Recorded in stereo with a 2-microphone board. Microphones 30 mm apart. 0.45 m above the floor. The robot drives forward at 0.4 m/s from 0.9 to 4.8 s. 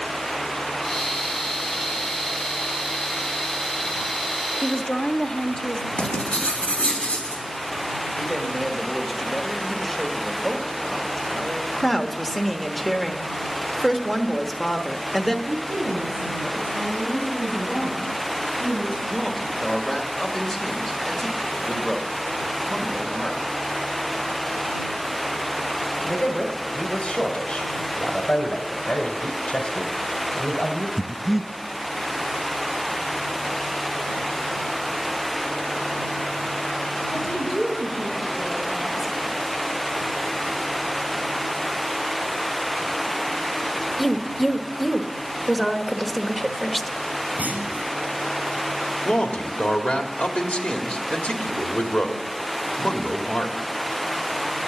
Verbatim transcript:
He was drawing the hand to his head. He then read the words together and he showed the whole crowd. Crowds were singing and cheering. First one boy's father, and then Nor wrapped up in skins as he could grow. One more remark. However, he was shortish, rather bowleg, very deep-chested, with unusual. You, you, you, was all I could distinguish at first. Long teeth are wrapped up in skins and together with rope. Mungo Park.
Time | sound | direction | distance
4.6 | a woman speaking | 30° left (ahead or behind) | 0.9 m
6.0 | writing | 55° left (ahead or behind) | 4 m
8.2 | a man speaking | 25° left (ahead or behind) | 2 m
11.8 | a woman speaking | 15° left (ahead or behind) | 1.2 m
15.4 | a woman speaking | 70° right (ahead or behind) | 9 m
19.1 | a man speaking | 30° left (ahead or behind) | 2.5 m
26.1 | a man speaking | 45° left (ahead or behind) | 1.4 m
31.0 | breathing | 5° right (ahead or behind) | 0.7 m
37.1 | a woman speaking | 10° left (ahead or behind) | 6 m
44.0 | a woman speaking | 10° left (ahead or behind) | 1.1 m
47.4 | a clunk | 65° right (ahead or behind) | 6 m
49.0 | a man speaking | 50° left (ahead or behind) | 1.8 m